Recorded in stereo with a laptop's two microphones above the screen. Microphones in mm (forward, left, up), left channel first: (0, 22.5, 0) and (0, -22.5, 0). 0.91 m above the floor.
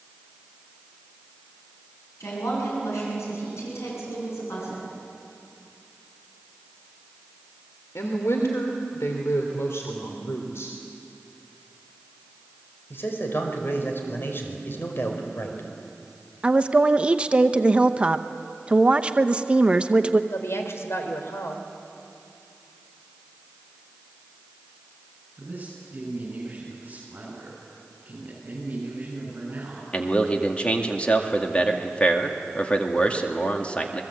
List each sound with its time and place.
2.2 s a woman speaking: 75° left (ahead or behind), 8 m; by 4.8 s 85° left, 9.5 m
8.0 s a woman speaking: 75° left (ahead or behind), 2.5 m
12.9 s a man speaking: 55° left (ahead or behind), 5 m
16.4 s a woman speaking: 25° right (ahead or behind), 0.7 m
20.3 s a woman speaking: 70° left (ahead or behind), 3.5 m
25.4 s a man speaking: 35° right (ahead or behind), 9.5 m
29.9 s a man speaking: 25° left (ahead or behind), 2 m